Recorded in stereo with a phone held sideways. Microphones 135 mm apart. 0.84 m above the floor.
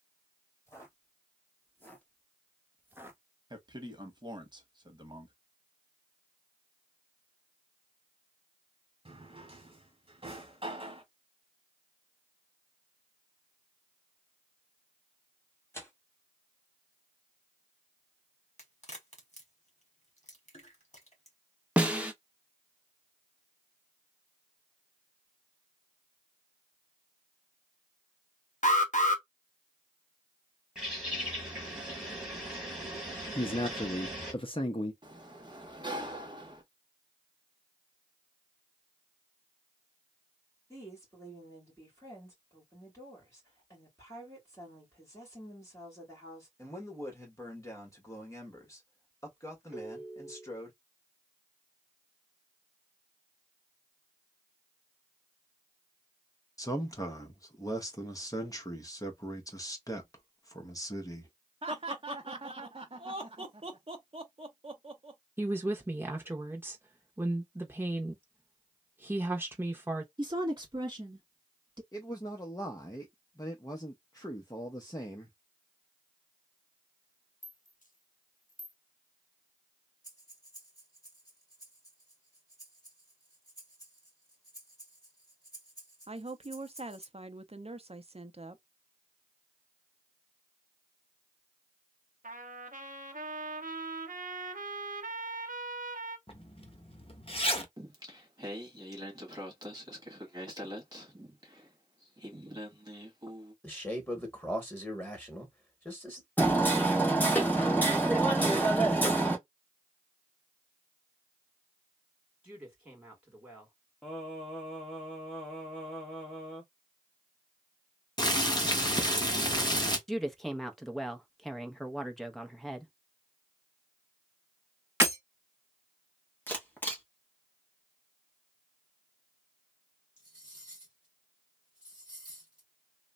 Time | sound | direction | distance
0.7 | footsteps | 20° left (ahead or behind) | 2 m
3.5 | a man speaking | 35° right (ahead or behind) | 0.9 m
9.1 | a drawer | 40° right (ahead or behind) | 1.1 m
15.7 | tearing paper | 20° left (ahead or behind) | 1.1 m
18.6 | a crack | 55° left (ahead or behind) | 1.2 m
21.8 | a snare drum | 10° right (ahead or behind) | 0.6 m
28.6 | an alarm | 65° left (ahead or behind) | 0.7 m
30.8 | a bird | 5° right (ahead or behind) | 1.6 m
33.3 | a man speaking | 40° left (ahead or behind) | 0.5 m
35.0 | a sliding door | 35° right (ahead or behind) | 0.8 m
40.7 | a woman speaking | 25° left (ahead or behind) | 1.9 m
46.6 | a man speaking | 25° left (ahead or behind) | 1.5 m
49.7 | a ringtone | 5° right (ahead or behind) | 1.8 m
56.6 | a man speaking | 25° left (ahead or behind) | 0.9 m
61.6 | laughter | 45° right (ahead or behind) | 0.5 m
65.4 | a woman speaking | 15° right (ahead or behind) | 0.5 m
70.2 | a woman speaking | 25° right (ahead or behind) | 1.5 m
71.9 | a man speaking | 30° left (ahead or behind) | 0.6 m
77.4 | a rattle | 80° left | 0.6 m
80.0 | breathing | 25° left (ahead or behind) | 2.0 m
86.1 | a woman speaking | 50° right (ahead or behind) | 0.5 m
92.2 | a trumpet | 85° right | 0.5 m
96.3 | a zipper | 45° left (ahead or behind) | 0.7 m
97.8 | singing | 30° right (ahead or behind) | 1.3 m
103.6 | a man speaking | 15° left (ahead or behind) | 1.0 m
106.4 | hammering | 15° left (ahead or behind) | 1.2 m
112.4 | a woman speaking | 10° right (ahead or behind) | 2 m
114.0 | singing | 5° left (ahead or behind) | 1.4 m
118.2 | boiling | 30° left (ahead or behind) | 0.9 m
120.1 | a woman speaking | centre (ahead or behind) | 0.5 m
125.0 | breaking glass | 15° right (ahead or behind) | 1.7 m
126.5 | a camera shutter | 15° left (ahead or behind) | 1.1 m
130.2 | cutlery clinking | 10° right (ahead or behind) | 1.6 m